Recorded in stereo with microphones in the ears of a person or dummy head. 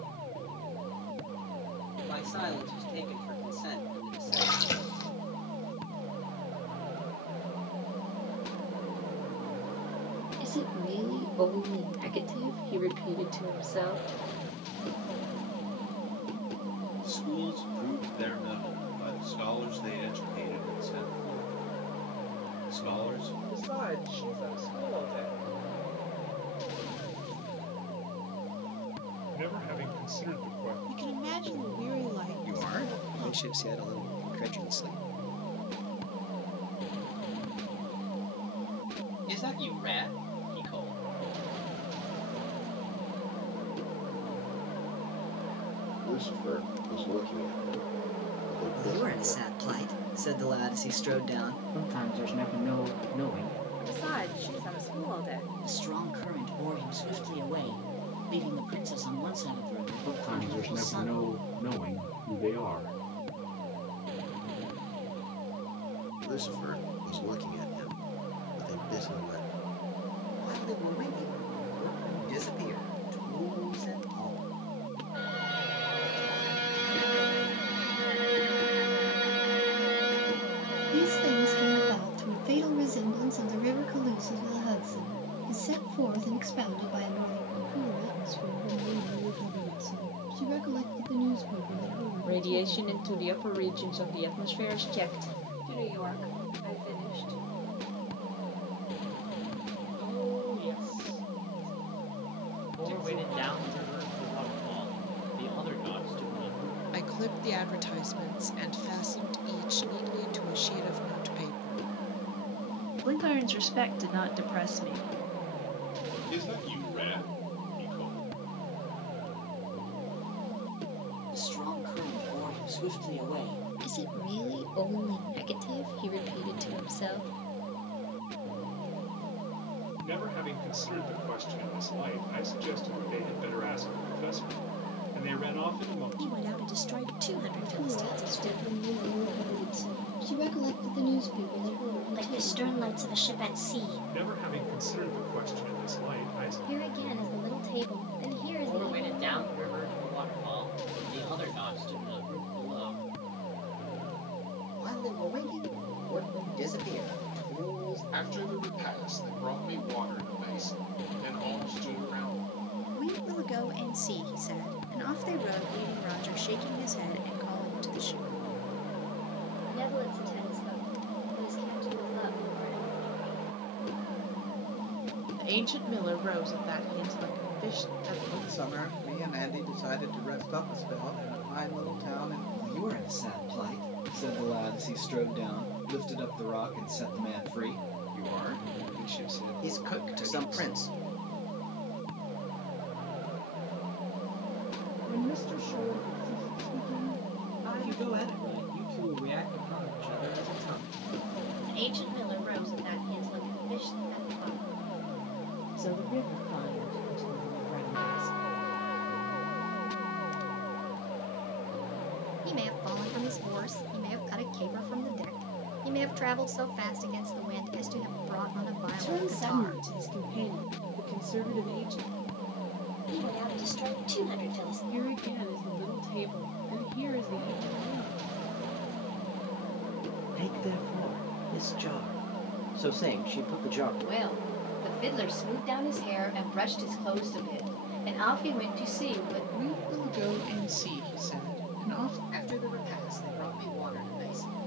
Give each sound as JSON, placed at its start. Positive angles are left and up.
{"t": 2.1, "sound": "a man speaking", "side_deg": 25, "distance_m": 3.0}
{"t": 4.3, "sound": "a splash", "side_deg": 25, "distance_m": 0.7}
{"t": 10.4, "sound": "a woman speaking", "side_deg": -20, "distance_m": 2.0}
{"t": 17.0, "sound": "a man speaking", "side_deg": 50, "distance_m": 1.3}
{"t": 23.4, "sound": "a woman speaking", "side_deg": -25, "distance_m": 2.5}
{"t": 29.3, "sound": "a man speaking", "side_deg": -50, "distance_m": 0.8}
{"t": 30.9, "sound": "a woman speaking", "side_deg": -30, "distance_m": 0.5}
{"t": 32.4, "sound": "a man speaking", "side_deg": 55, "distance_m": 0.6}
{"t": 39.3, "sound": "a man speaking", "side_deg": 35, "distance_m": 2.5}
{"t": 46.0, "sound": "a man speaking", "side_deg": 40, "distance_m": 2.5}
{"t": 48.8, "sound": "a man speaking", "side_deg": -65, "distance_m": 1.0}
{"t": 51.7, "sound": "a man speaking", "side_deg": 5, "distance_m": 1.8}
{"t": 53.8, "sound": "a woman speaking", "side_deg": 5, "distance_m": 0.5}
{"t": 55.6, "sound": "a man speaking", "side_deg": -50, "distance_m": 1.4}
{"t": 60.0, "sound": "a man speaking", "side_deg": 10, "distance_m": 2.0}
{"t": 66.2, "sound": "a man speaking", "side_deg": 75, "distance_m": 0.8}
{"t": 70.4, "sound": "a man speaking", "side_deg": 45, "distance_m": 0.9}
{"t": 75.1, "sound": "a violin", "side_deg": -40, "distance_m": 1.7}
{"t": 80.9, "sound": "a woman speaking", "side_deg": -60, "distance_m": 1.2}
{"t": 87.5, "sound": "a woman speaking", "side_deg": -50, "distance_m": 0.6}
{"t": 92.2, "sound": "a woman speaking", "side_deg": 25, "distance_m": 1.0}
{"t": 95.7, "sound": "a woman speaking", "side_deg": 25, "distance_m": 3.0}
{"t": 100.0, "sound": "a woman speaking", "side_deg": -25, "distance_m": 1.0}
{"t": 102.8, "sound": "a man speaking", "side_deg": 15, "distance_m": 1.0}
{"t": 106.9, "sound": "a woman speaking", "side_deg": 55, "distance_m": 0.5}
{"t": 113.0, "sound": "a woman speaking", "side_deg": -60, "distance_m": 0.7}
{"t": 116.3, "sound": "a man speaking", "side_deg": 45, "distance_m": 2.0}
{"t": 121.3, "sound": "a man speaking", "side_deg": 30, "distance_m": 3.0}
{"t": 123.8, "sound": "a woman speaking", "side_deg": 35, "distance_m": 0.7}
{"t": 130.0, "sound": "a man speaking", "side_deg": -35, "distance_m": 2.0}
{"t": 136.2, "sound": "a woman speaking", "side_deg": -55, "distance_m": 1.0}
{"t": 137.6, "sound": "a woman speaking", "side_deg": 35, "distance_m": 2.5}
{"t": 142.2, "sound": "a woman speaking", "side_deg": 5, "distance_m": 2.0}
{"t": 144.1, "sound": "a man speaking", "side_deg": -75, "distance_m": 1.0}
{"t": 146.7, "sound": "a woman speaking", "side_deg": 20, "distance_m": 0.9}
{"t": 148.7, "sound": "a man speaking", "side_deg": -30, "distance_m": 2.5}
{"t": 154.8, "sound": "a man speaking", "side_deg": 25, "distance_m": 1.3}
{"t": 158.1, "sound": "a man speaking", "side_deg": 25, "distance_m": 3.0}
{"t": 162.9, "sound": "a woman speaking", "side_deg": 50, "distance_m": 0.5}
{"t": 169.7, "sound": "a woman speaking", "side_deg": 35, "distance_m": 3.0}
{"t": 175.4, "sound": "a woman speaking", "side_deg": -15, "distance_m": 0.7}
{"t": 178.3, "sound": "a man speaking", "side_deg": 20, "distance_m": 1.1}
{"t": 182.6, "sound": "a man speaking", "side_deg": 5, "distance_m": 1.8}
{"t": 188.1, "sound": "a man speaking", "side_deg": -45, "distance_m": 2.0}
{"t": 189.6, "sound": "a man speaking", "side_deg": 20, "distance_m": 1.1}
{"t": 195.1, "sound": "a woman speaking", "side_deg": -20, "distance_m": 1.5}
{"t": 197.7, "sound": "a man speaking", "side_deg": -55, "distance_m": 1.3}
{"t": 201.7, "sound": "a woman speaking", "side_deg": -25, "distance_m": 2.5}
{"t": 205.8, "sound": "a woman speaking", "side_deg": 40, "distance_m": 0.6}
{"t": 207.9, "sound": "a trumpet", "side_deg": 75, "distance_m": 1.2}
{"t": 212.4, "sound": "a woman speaking", "side_deg": -65, "distance_m": 0.8}
{"t": 218.9, "sound": "a woman speaking", "side_deg": -20, "distance_m": 1.8}
{"t": 223.1, "sound": "a woman speaking", "side_deg": 35, "distance_m": 3.5}
{"t": 224.9, "sound": "a woman speaking", "side_deg": 20, "distance_m": 1.3}
{"t": 230.4, "sound": "a man speaking", "side_deg": 15, "distance_m": 1.3}
{"t": 234.0, "sound": "a woman speaking", "side_deg": 15, "distance_m": 2.5}
{"t": 239.5, "sound": "a woman speaking", "side_deg": -40, "distance_m": 1.2}
{"t": 242.3, "sound": "a man speaking", "side_deg": 60, "distance_m": 1.9}